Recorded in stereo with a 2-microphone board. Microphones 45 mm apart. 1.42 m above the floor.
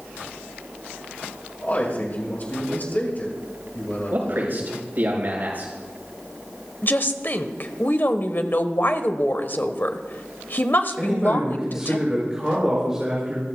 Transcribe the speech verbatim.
I think you must be mistaken. You what priest? The young man asked. Just think, we don't even know why the war is over. He must be longing to... Anybody would consider that Karloff was after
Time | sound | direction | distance
1.6 | a man speaking | 45° left (ahead or behind) | 6.5 m
4.1 | a man speaking | 45° right (ahead or behind) | 5.5 m
6.8 | a woman speaking | 50° left (ahead or behind) | 1.0 m
11.0 | a man speaking | 20° right (ahead or behind) | 6 m